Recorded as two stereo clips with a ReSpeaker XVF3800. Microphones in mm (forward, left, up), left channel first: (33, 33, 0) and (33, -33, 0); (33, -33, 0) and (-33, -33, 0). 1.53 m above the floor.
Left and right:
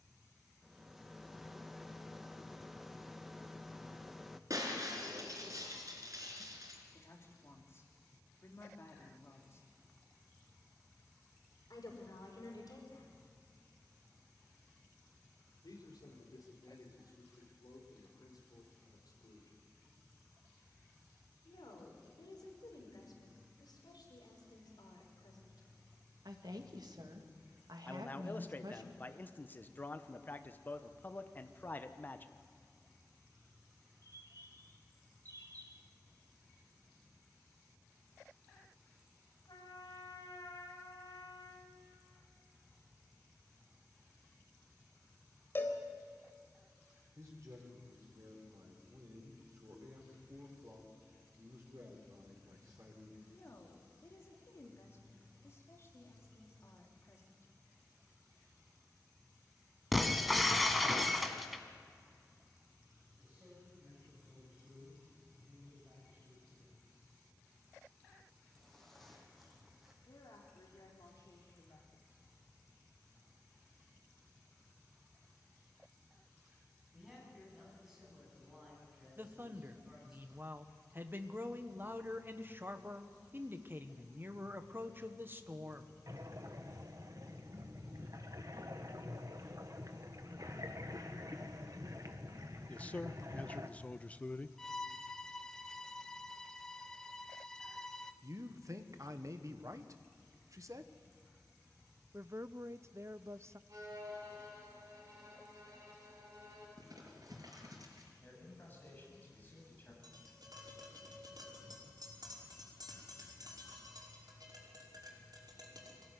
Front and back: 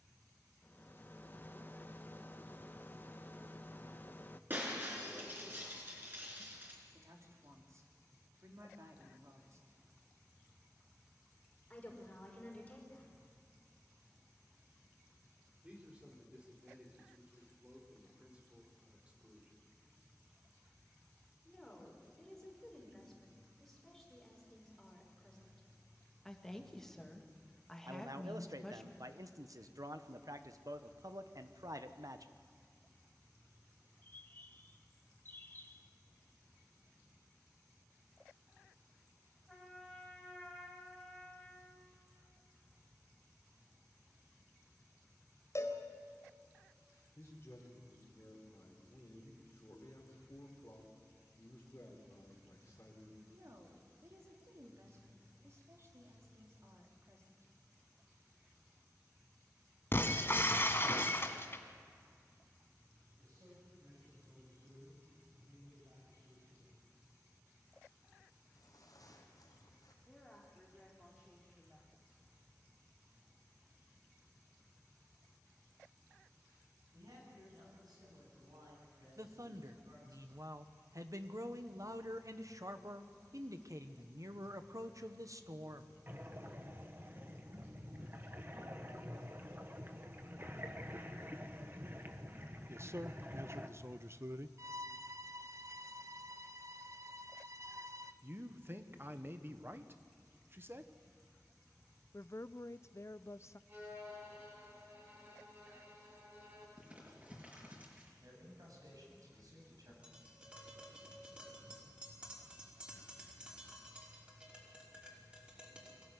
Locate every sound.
0.6 s a rattle: 10° right, 0.7 m
4.5 s breaking glass: 125° right, 4.5 m
6.9 s a woman speaking: 140° left, 3.5 m
11.7 s a woman speaking: 65° left, 4.5 m
15.6 s a man speaking: 105° left, 4.5 m
21.4 s a woman speaking: 85° left, 5.5 m
26.2 s a woman speaking: 85° right, 2.5 m
27.9 s a man speaking: 150° left, 1.1 m
34.0 s a bird: 60° right, 1.3 m
39.5 s a trumpet: 90° left, 6.5 m
45.5 s a cowbell: 35° left, 2.5 m
47.1 s a man speaking: 50° right, 4 m
53.3 s a woman speaking: 135° left, 3.5 m
59.9 s breaking glass: 5° right, 1.7 m
63.2 s a man speaking: 155° right, 9.5 m
68.5 s footsteps: 5° left, 3.5 m; by 70.0 s 10° right, 3.5 m
70.0 s a woman speaking: 90° left, 3 m
76.9 s a man speaking: 175° right, 10 m
79.2 s a man speaking: 145° right, 1.3 m
86.1 s breathing: 125° right, 1.4 m
92.7 s a man speaking: 150° left, 0.7 m
94.6 s a violin: 170° left, 0.8 m
98.2 s a man speaking: 125° right, 1.3 m
102.1 s a woman speaking: 45° right, 0.5 m
103.7 s a violin: 130° right, 7 m
106.8 s crumpling: 115° right, 5.5 m
108.2 s a man speaking: 150° left, 8 m
110.0 s tapping: 110° right, 5 m